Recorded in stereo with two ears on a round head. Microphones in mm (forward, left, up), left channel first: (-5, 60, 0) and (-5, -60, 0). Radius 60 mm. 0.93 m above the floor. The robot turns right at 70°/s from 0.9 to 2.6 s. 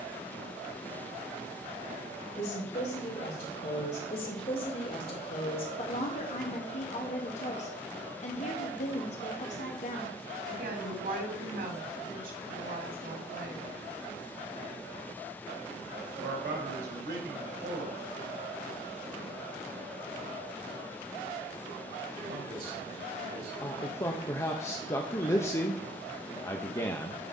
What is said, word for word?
The simplicity is to close, the simplicity is to close, but longer find their feet already toast. And here the villains were upside down. Again, with wide open mouth, which the wise not play. Our runner is rigging forward. I thought perhaps, Doctor Livesey, I began.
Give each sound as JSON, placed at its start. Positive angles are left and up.
{"t": 2.4, "sound": "a woman speaking", "side_deg": 65, "distance_m": 3.0}
{"t": 4.1, "sound": "a woman speaking", "side_deg": 45, "distance_m": 2.5}
{"t": 5.8, "sound": "a woman speaking", "side_deg": 55, "distance_m": 1.1}
{"t": 10.4, "sound": "a woman speaking", "side_deg": -70, "distance_m": 2.5}
{"t": 16.2, "sound": "a man speaking", "side_deg": -85, "distance_m": 4.0}
{"t": 22.2, "sound": "a man speaking", "side_deg": -70, "distance_m": 2.5}
{"t": 23.6, "sound": "a man speaking", "side_deg": 20, "distance_m": 0.7}